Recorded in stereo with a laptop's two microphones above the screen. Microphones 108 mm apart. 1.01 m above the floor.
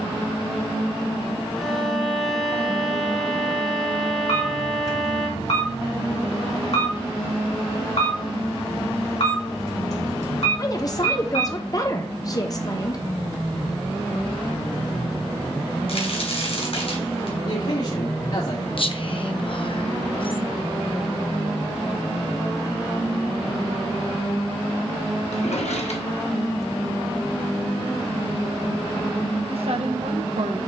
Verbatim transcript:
I never saw you girls work better, she exclaimed. Nie kryj się, na zewnątrz. Setting one for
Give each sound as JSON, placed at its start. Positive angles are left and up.
{"t": 1.6, "sound": "a violin", "side_deg": 0, "distance_m": 1.3}
{"t": 4.3, "sound": "a camera shutter", "side_deg": 80, "distance_m": 3.0}
{"t": 10.6, "sound": "a woman speaking", "side_deg": 35, "distance_m": 1.3}
{"t": 15.9, "sound": "a crack", "side_deg": 65, "distance_m": 3.0}
{"t": 17.4, "sound": "a man speaking", "side_deg": 70, "distance_m": 2.0}
{"t": 18.8, "sound": "whispering", "side_deg": 55, "distance_m": 1.0}
{"t": 25.3, "sound": "a drawer", "side_deg": 85, "distance_m": 1.2}
{"t": 29.5, "sound": "a woman speaking", "side_deg": -65, "distance_m": 1.0}